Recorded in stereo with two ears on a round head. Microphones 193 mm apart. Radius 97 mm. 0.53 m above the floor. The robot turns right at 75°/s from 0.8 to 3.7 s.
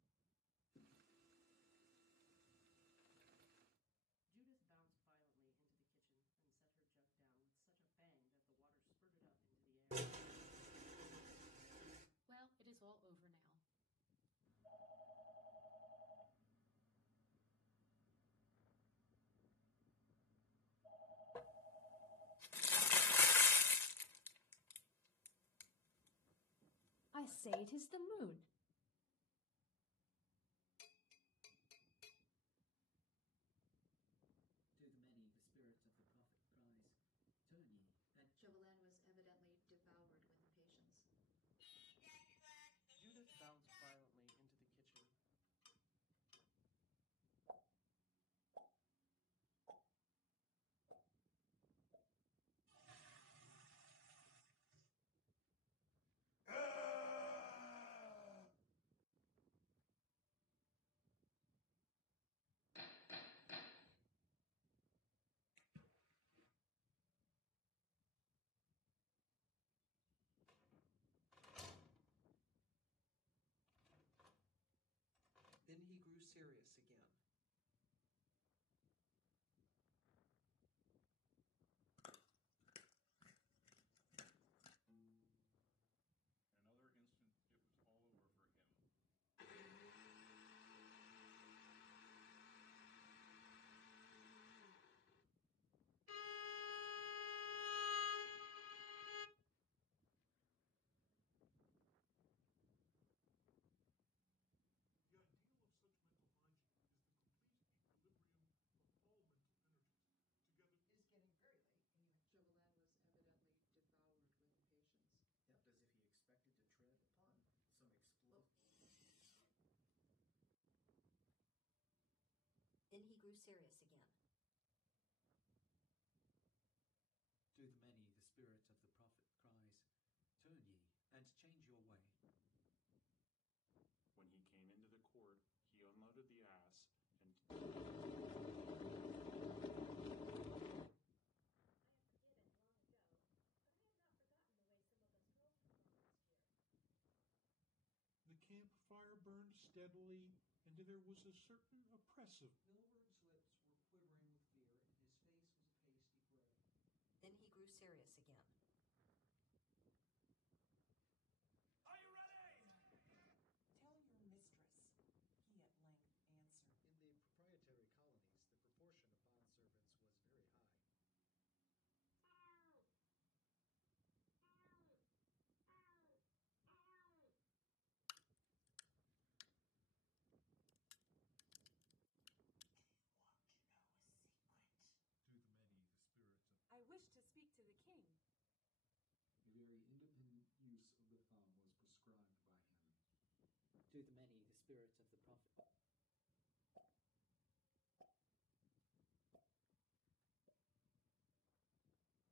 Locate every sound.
0.8 s a thud: 25° left (ahead or behind), 1.3 m; by 1.0 s 40° left (ahead or behind), 1.3 m
4.3 s a woman speaking: 10° right (ahead or behind), 5 m
9.9 s a drill: 30° right (ahead or behind), 1.1 m
12.3 s a woman speaking: 25° right (ahead or behind), 1.1 m
14.4 s a phone ringing: 5° left (ahead or behind), 3.5 m
21.4 s crumpling: 10° left (ahead or behind), 0.8 m
27.1 s a woman speaking: 25° left (ahead or behind), 0.8 m
30.8 s a bell: 50° left (ahead or behind), 0.9 m
34.8 s a man speaking: 35° left (ahead or behind), 5 m
38.4 s a woman speaking: 5° right (ahead or behind), 6 m
41.6 s singing: 50° left (ahead or behind), 0.8 m
43.0 s a woman speaking: centre (ahead or behind), 1.1 m
44.3 s ticking: 25° left (ahead or behind), 4.5 m
47.5 s a pop: 55° right (ahead or behind), 1.0 m
52.7 s a toilet flushing: 65° right (ahead or behind), 1.2 m
56.5 s a shout: 30° left (ahead or behind), 4 m
62.8 s hammering: 10° left (ahead or behind), 3 m
65.6 s a splash: 70° right (ahead or behind), 3.5 m
70.5 s a rattle: centre (ahead or behind), 1.0 m
75.7 s a woman speaking: 45° right (ahead or behind), 1.7 m
82.0 s chewing: 25° left (ahead or behind), 0.7 m
84.9 s a piano: 5° left (ahead or behind), 2 m
86.5 s a man speaking: 5° left (ahead or behind), 3 m
89.4 s a blender: 55° left (ahead or behind), 1.4 m
96.1 s a violin: 65° left (ahead or behind), 0.8 m
105.0 s a man speaking: 15° left (ahead or behind), 5.5 m
110.9 s a man speaking: 25° left (ahead or behind), 3.5 m
112.3 s a woman speaking: 10° right (ahead or behind), 6.5 m
115.5 s a man speaking: 10° right (ahead or behind), 6.5 m
118.6 s a zipper: 40° left (ahead or behind), 4 m
122.9 s a woman speaking: 25° left (ahead or behind), 1.5 m
127.5 s a man speaking: 35° left (ahead or behind), 1.5 m
134.2 s a man speaking: 30° left (ahead or behind), 1.2 m
137.5 s boiling: 25° left (ahead or behind), 0.8 m
141.8 s a woman speaking: 15° right (ahead or behind), 7.5 m
148.2 s a man speaking: 30° right (ahead or behind), 0.8 m
152.6 s a woman speaking: 30° right (ahead or behind), 4.5 m
157.2 s a woman speaking: 20° left (ahead or behind), 1.1 m
161.8 s a shout: 60° right (ahead or behind), 2.5 m
163.8 s a woman speaking: 20° left (ahead or behind), 3 m
166.8 s a man speaking: 45° left (ahead or behind), 2 m
172.1 s a cat meowing: 55° right (ahead or behind), 3.5 m
178.1 s a crack: 75° left (ahead or behind), 0.5 m
182.8 s whispering: 40° left (ahead or behind), 2.5 m
185.2 s a man speaking: 65° right (ahead or behind), 2 m
186.7 s a woman speaking: 15° right (ahead or behind), 0.8 m
189.4 s a man speaking: 30° right (ahead or behind), 5 m
193.9 s a man speaking: 25° right (ahead or behind), 0.7 m
195.6 s a pop: 45° right (ahead or behind), 0.8 m